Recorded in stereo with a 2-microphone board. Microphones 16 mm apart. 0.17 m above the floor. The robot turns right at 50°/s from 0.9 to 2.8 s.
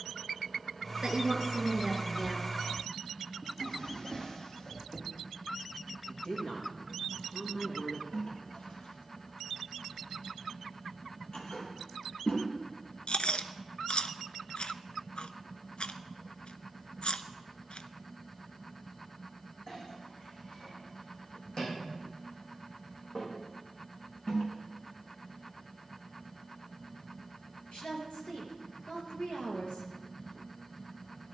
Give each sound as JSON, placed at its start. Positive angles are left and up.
{"t": 1.0, "sound": "a woman speaking", "azimuth_deg": -60, "distance_m": 3.0}
{"t": 3.4, "sound": "a drawer", "side_deg": 40, "distance_m": 2.5}
{"t": 6.0, "sound": "a woman speaking", "side_deg": 50, "distance_m": 3.5}
{"t": 8.1, "sound": "a toilet flushing", "side_deg": 50, "distance_m": 2.5}
{"t": 13.1, "sound": "chewing", "side_deg": 70, "distance_m": 0.6}
{"t": 19.7, "sound": "a clink", "side_deg": 45, "distance_m": 7.0}
{"t": 24.3, "sound": "a toilet flushing", "side_deg": 60, "distance_m": 4.0}
{"t": 27.7, "sound": "a woman speaking", "side_deg": 65, "distance_m": 3.5}